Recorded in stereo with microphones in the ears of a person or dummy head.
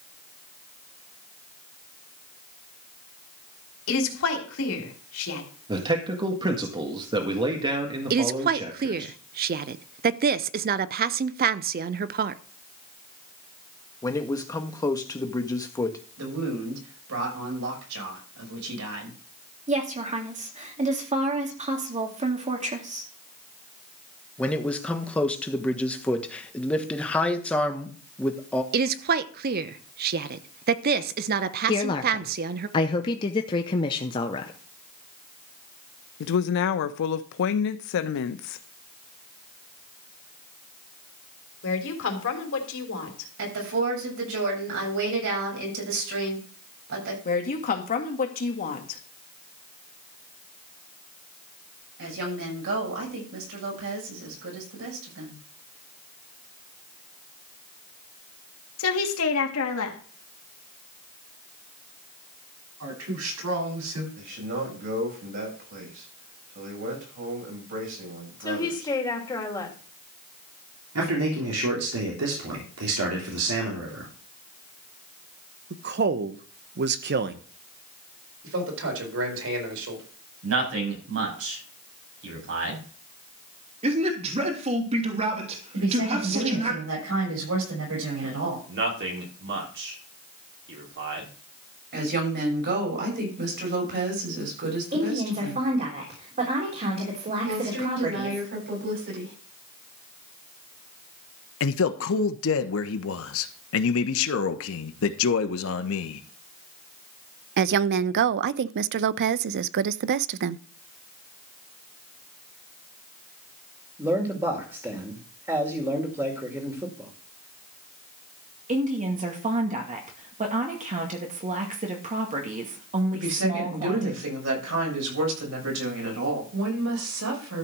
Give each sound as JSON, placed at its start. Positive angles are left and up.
{"t": 3.9, "sound": "a woman speaking", "side_deg": 85, "distance_m": 3.0}
{"t": 5.7, "sound": "a man speaking", "side_deg": -25, "distance_m": 1.5}
{"t": 8.1, "sound": "a woman speaking", "side_deg": -50, "distance_m": 0.6}
{"t": 14.0, "sound": "a man speaking", "side_deg": 20, "distance_m": 1.3}
{"t": 16.2, "sound": "a man speaking", "side_deg": -85, "distance_m": 5.0}
{"t": 19.7, "sound": "a woman speaking", "side_deg": -30, "distance_m": 2.5}
{"t": 24.4, "sound": "a man speaking", "side_deg": 5, "distance_m": 1.6}
{"t": 28.7, "sound": "a woman speaking", "side_deg": -50, "distance_m": 0.9}
{"t": 31.7, "sound": "a woman speaking", "side_deg": 20, "distance_m": 0.8}
{"t": 36.2, "sound": "a woman speaking", "side_deg": 75, "distance_m": 0.6}
{"t": 41.6, "sound": "a woman speaking", "side_deg": 75, "distance_m": 3.0}
{"t": 43.4, "sound": "a woman speaking", "side_deg": -70, "distance_m": 8.0}
{"t": 47.2, "sound": "a woman speaking", "side_deg": 45, "distance_m": 1.9}
{"t": 52.0, "sound": "a woman speaking", "side_deg": -70, "distance_m": 6.5}
{"t": 58.8, "sound": "a woman speaking", "side_deg": 75, "distance_m": 2.5}
{"t": 62.8, "sound": "a man speaking", "side_deg": -90, "distance_m": 8.0}
{"t": 64.2, "sound": "a man speaking", "side_deg": -65, "distance_m": 6.5}
{"t": 68.4, "sound": "a woman speaking", "side_deg": 20, "distance_m": 2.5}
{"t": 71.0, "sound": "a man speaking", "side_deg": -85, "distance_m": 3.5}
{"t": 75.7, "sound": "a woman speaking", "side_deg": -55, "distance_m": 1.1}
{"t": 78.4, "sound": "a man speaking", "side_deg": -75, "distance_m": 4.0}
{"t": 80.4, "sound": "a man speaking", "side_deg": -75, "distance_m": 6.5}
{"t": 83.8, "sound": "a man speaking", "side_deg": -35, "distance_m": 2.5}
{"t": 85.7, "sound": "a woman speaking", "side_deg": -85, "distance_m": 7.0}
{"t": 88.7, "sound": "a man speaking", "side_deg": -60, "distance_m": 4.0}
{"t": 91.9, "sound": "a woman speaking", "side_deg": -55, "distance_m": 5.5}
{"t": 94.9, "sound": "a woman speaking", "side_deg": -45, "distance_m": 3.5}
{"t": 97.4, "sound": "a woman speaking", "side_deg": -65, "distance_m": 8.5}
{"t": 101.6, "sound": "a man speaking", "side_deg": 70, "distance_m": 1.3}
{"t": 107.6, "sound": "a woman speaking", "side_deg": -55, "distance_m": 0.5}
{"t": 114.0, "sound": "a man speaking", "side_deg": -15, "distance_m": 2.5}
{"t": 118.7, "sound": "a woman speaking", "side_deg": -35, "distance_m": 2.0}
{"t": 123.1, "sound": "a woman speaking", "side_deg": -85, "distance_m": 7.5}
{"t": 126.5, "sound": "a woman speaking", "side_deg": -85, "distance_m": 5.0}